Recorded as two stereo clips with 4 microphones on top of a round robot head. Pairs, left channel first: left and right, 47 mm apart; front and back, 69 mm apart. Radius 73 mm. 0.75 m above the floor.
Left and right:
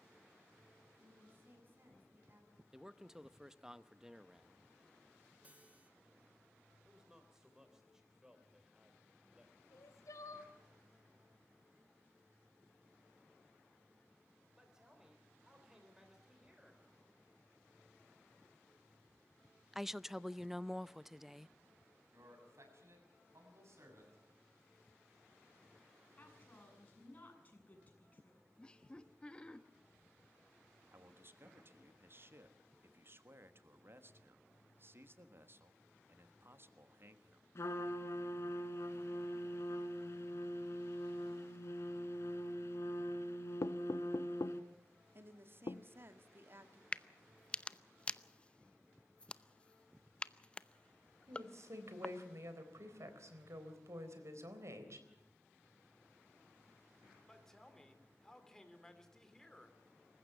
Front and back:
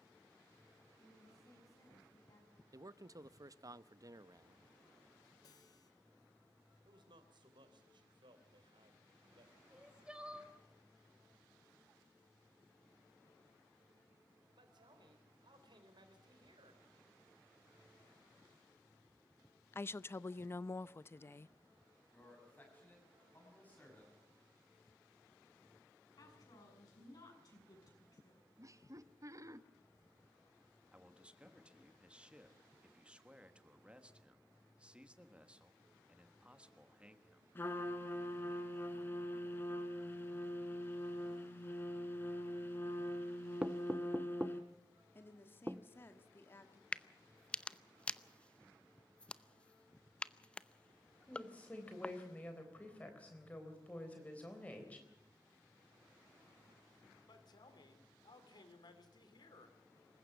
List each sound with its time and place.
1.0 s a woman speaking: 45° right, 9 m
2.7 s a man speaking: 170° right, 0.6 m
5.4 s a guitar: 30° right, 2.5 m
6.8 s a man speaking: 175° right, 3 m
9.7 s crying: 105° left, 2.5 m
14.6 s a man speaking: 170° right, 3.5 m
19.7 s a woman speaking: 10° right, 0.5 m
22.1 s a man speaking: 65° right, 7 m
26.2 s a woman speaking: 30° left, 8 m
28.6 s laughter: 155° left, 1.4 m
30.9 s a man speaking: 105° right, 1.5 m
37.5 s a trumpet: 60° left, 1.9 m
43.6 s knocking: 105° left, 0.5 m
45.1 s a woman speaking: 55° right, 1.7 m
46.9 s a crack: 55° left, 0.8 m
51.3 s a woman speaking: 70° right, 4 m
57.3 s a man speaking: 10° left, 3 m